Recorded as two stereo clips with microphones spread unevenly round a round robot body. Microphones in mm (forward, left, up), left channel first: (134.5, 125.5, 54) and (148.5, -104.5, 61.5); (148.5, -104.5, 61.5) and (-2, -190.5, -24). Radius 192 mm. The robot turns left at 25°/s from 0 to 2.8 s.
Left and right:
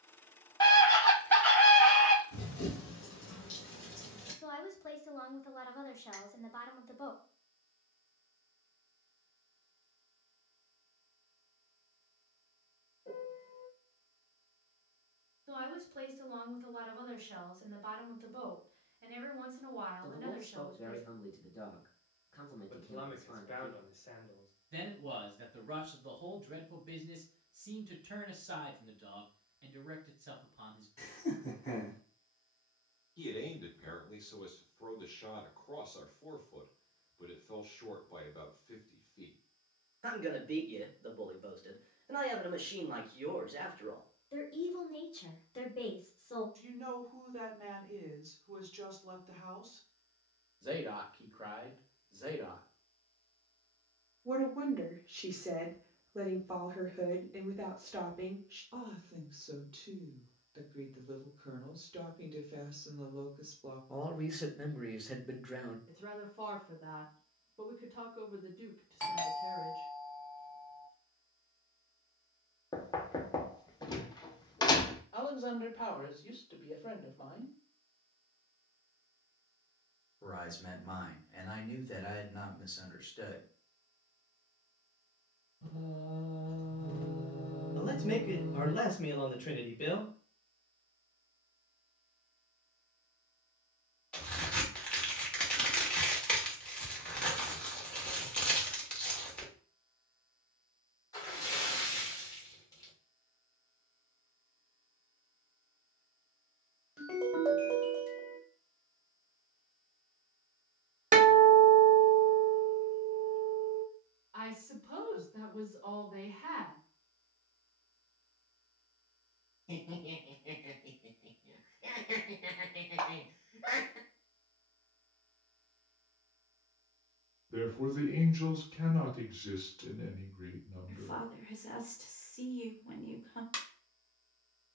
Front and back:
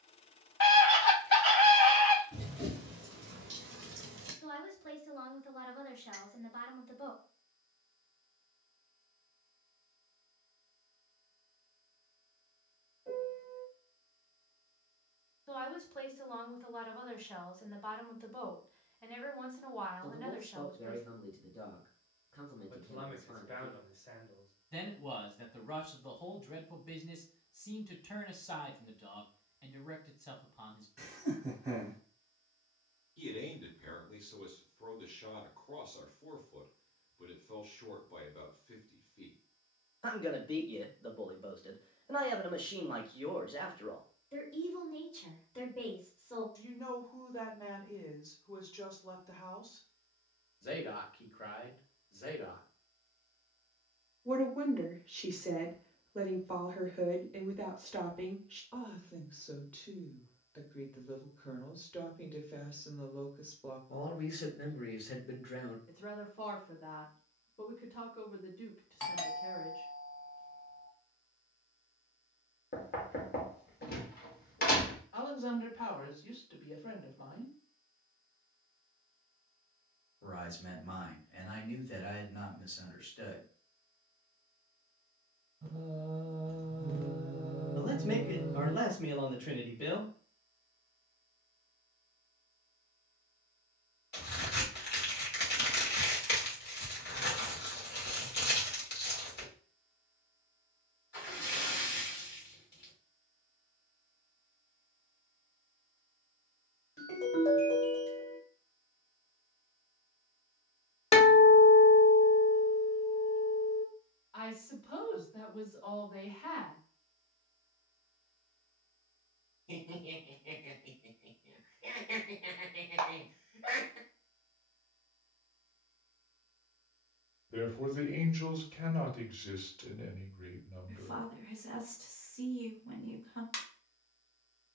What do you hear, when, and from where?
0.6 s a scream: 40° left, 1.6 m; by 2.2 s straight ahead, 1.6 m
2.3 s running footsteps: 100° left, 0.8 m; by 4.3 s 175° right, 0.7 m
4.4 s a woman speaking: 35° left, 0.8 m
6.1 s a finger snap: 80° left, 1.5 m
13.1 s a piano: 145° left, 0.7 m
15.5 s a woman speaking: 85° right, 1.1 m
20.0 s a man speaking: 145° left, 1.1 m
22.7 s a man speaking: 105° left, 0.9 m
24.7 s a man speaking: 55° right, 1.7 m
31.0 s laughter: 160° left, 1.0 m
33.2 s a man speaking: 120° left, 0.8 m
40.0 s a man speaking: 55° right, 1.2 m
44.3 s a woman speaking: 110° left, 0.9 m
46.5 s a woman speaking: 75° right, 1.1 m
50.6 s a man speaking: 15° right, 1.3 m
54.2 s a woman speaking: 150° right, 0.8 m
58.7 s a woman speaking: 115° right, 0.9 m
63.9 s a man speaking: 5° left, 1.0 m
65.9 s a woman speaking: 30° right, 1.2 m
69.0 s a doorbell: 155° left, 1.4 m
72.7 s knocking: 50° left, 0.6 m
75.1 s a woman speaking: 50° left, 1.6 m
80.2 s a man speaking: 35° left, 1.4 m
85.6 s singing: 155° left, 0.7 m
87.8 s a man speaking: 90° left, 0.9 m
94.1 s a crack: 15° left, 1.2 m
101.1 s a splash: 35° left, 1.5 m
107.0 s a ringtone: straight ahead, 1.7 m
111.1 s a guitar: 45° right, 0.8 m
114.3 s a woman speaking: 50° right, 1.8 m
119.7 s laughter: 115° left, 1.4 m
123.0 s a camera shutter: 170° right, 0.7 m
127.5 s a man speaking: 20° right, 1.8 m
130.9 s a woman speaking: 60° left, 1.2 m
133.5 s a ringtone: 15° right, 1.0 m